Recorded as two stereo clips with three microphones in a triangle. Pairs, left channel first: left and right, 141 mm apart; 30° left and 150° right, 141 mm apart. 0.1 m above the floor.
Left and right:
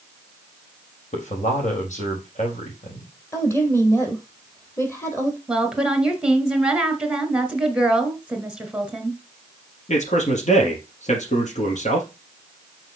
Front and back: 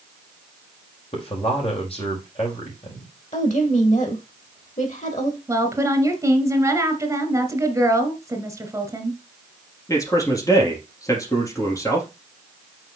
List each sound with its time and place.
1.1 s a man speaking: 70° left, 4 m
3.3 s a woman speaking: 20° left, 2.5 m
5.5 s a woman speaking: 165° right, 1.7 m
9.9 s a man speaking: 90° left, 2.5 m